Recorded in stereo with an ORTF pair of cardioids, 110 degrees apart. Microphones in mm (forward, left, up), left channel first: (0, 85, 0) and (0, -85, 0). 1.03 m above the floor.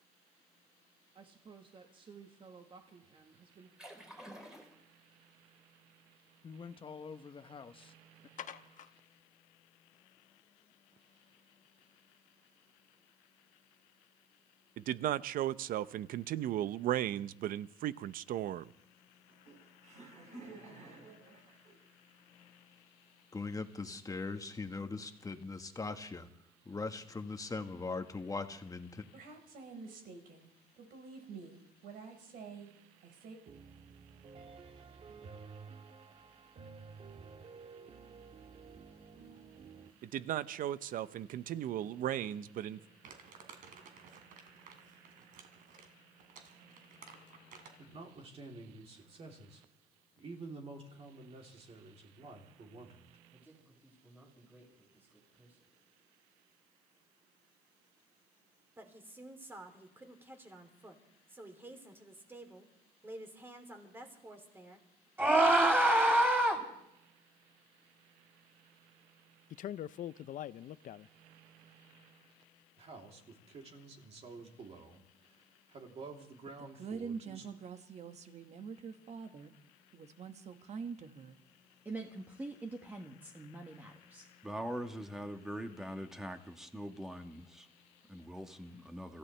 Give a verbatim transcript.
I suppose that silly fellow Buckingham has been... We went all over the house. It did not show itself in continual rains, but in frequent storms. Going up the stairs, he noticed that Nastasia rushed from the samovar to watch him intently. Perhaps I am mistaken, but believe me, what I say, I say... It did not show itself in continual rains, but in... Notwithstanding his successes, even the most common necessaries of life were wanting. The difficulties will not be great with this good person. But he soon saw that he couldn't catch it on foot, so he hastened to the stable, laid his hands on the best horse there. Ah! He turned her full to the light and looked at her. The house, with kitchens and cellars below, had above the ground the good and gentle Graciosa remembered her father, who was once so kind to her. It meant complete independence in money matters. Bowers has had a very bad attack of snow blindness, and Wilson another.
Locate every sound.
1.1 s a woman speaking: 35° right, 1.5 m
3.8 s a splash: 5° right, 4 m
6.4 s a man speaking: 35° left, 1.0 m
8.4 s dishes clattering: 55° left, 0.8 m
14.8 s a man speaking: 60° right, 0.7 m
19.3 s laughter: 50° right, 10 m
23.3 s a man speaking: 20° left, 1.4 m
29.1 s a woman speaking: 65° right, 4.5 m
33.5 s a piano: 40° right, 1.2 m
40.0 s a man speaking: 65° right, 0.8 m
43.0 s crumpling: 60° right, 3 m
47.8 s a man speaking: 40° right, 3 m
53.3 s a man speaking: 10° right, 6.5 m
58.8 s a woman speaking: 15° right, 3 m
65.2 s a scream: 15° right, 7.5 m
69.5 s a man speaking: 60° left, 0.5 m
72.8 s a man speaking: 40° right, 3 m
76.5 s a woman speaking: 45° right, 1.7 m
81.8 s a woman speaking: 10° right, 1.6 m
84.4 s a man speaking: 5° right, 1.4 m